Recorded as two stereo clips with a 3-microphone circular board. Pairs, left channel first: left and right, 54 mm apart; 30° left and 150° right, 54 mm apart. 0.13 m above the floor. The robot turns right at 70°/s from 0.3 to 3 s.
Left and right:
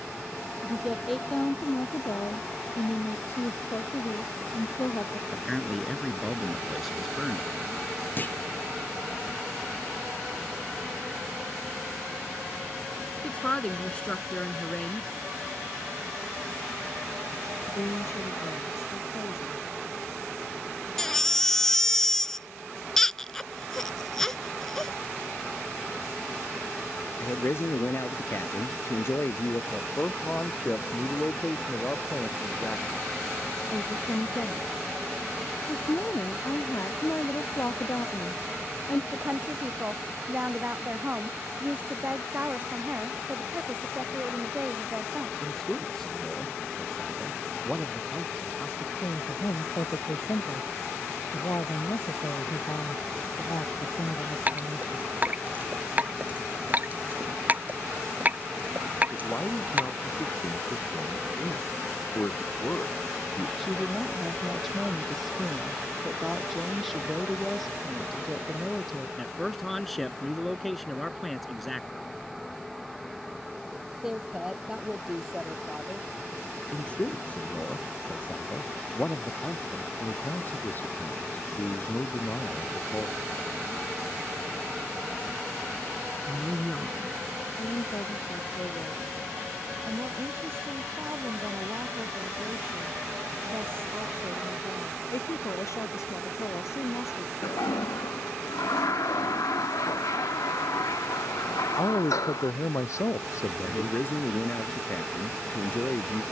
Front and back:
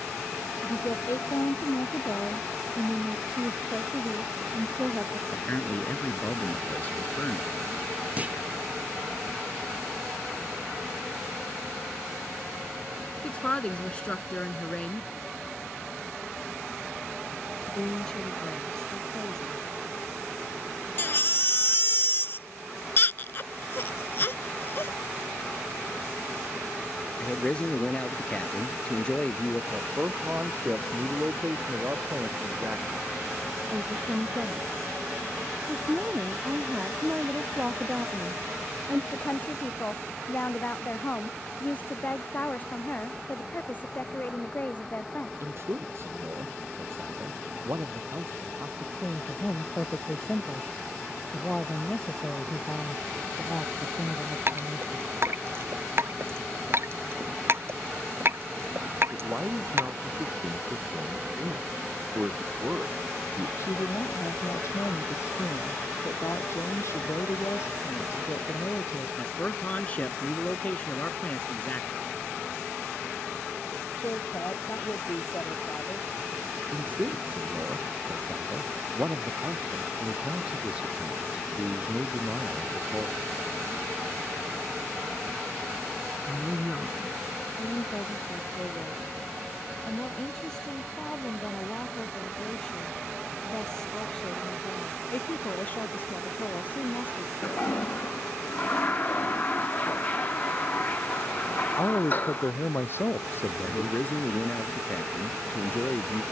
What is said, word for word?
Because they count multiple in a two specialist and still have the same. Apparently, every bulb in the place was burned. Six farthings were struck during her reign. Green shaded birds were crazy. I had risen and went out with the captain to enjoy a view of our first long trip near the location of our plants in the ground. April twenty-seventh. This morning I had my little flock about me. And the country people round about their home used to beg flowers from her for the purpose of decorating the graves of their friends. Understood, Senora, said Santa. One of the country must have seemed to him perfectly simple. It was unnecessary, he found, to ask a single explanation. But why is not the fifteenth the same as eight? For if it were, he did not have much money to spend, but thought Jane should go to West Point to get the military. That first Han ship knew the location of our plants exactly. Shortcut, that would be settled, Father. Understood, Senora, said Santa. One of the country, on account of this account, there's no denial of the fault. Mariana. Ellen felt herself grow white. A more interesting problem than a walk over a glacier, thus sculptured in her brain. A people as sharp as Capitola soon mastered. I always cut their hair myself, said Betty. I had risen and went out with the captain to enjoy a view.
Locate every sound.
0.6 s a woman speaking: 35° right; by 5.2 s 130° left
5.3 s a man speaking: straight ahead
8.2 s a clunk: 145° left
13.2 s a woman speaking: 60° left
17.7 s a woman speaking: 105° left
21.0 s a baby crying: 15° left
27.2 s a man speaking: 95° left
29.7 s a man speaking: 150° left
33.7 s a woman speaking: 140° left
39.1 s a woman speaking: 30° right
45.4 s a man speaking: 175° left
48.8 s a man speaking: 105° left
54.5 s dripping: 135° right
59.1 s a man speaking: 145° left
63.6 s a woman speaking: straight ahead
69.2 s a man speaking: 5° left
74.0 s a woman speaking: 10° right
76.7 s a man speaking: 155° left
80.0 s a man speaking: 140° left
86.3 s a woman speaking: 70° left
87.6 s a woman speaking: 80° left
89.8 s a woman speaking: 45° right
95.1 s a woman speaking: 80° left
97.4 s a toilet flushing: 90° left
101.8 s a man speaking: 75° left
103.7 s a man speaking: 65° left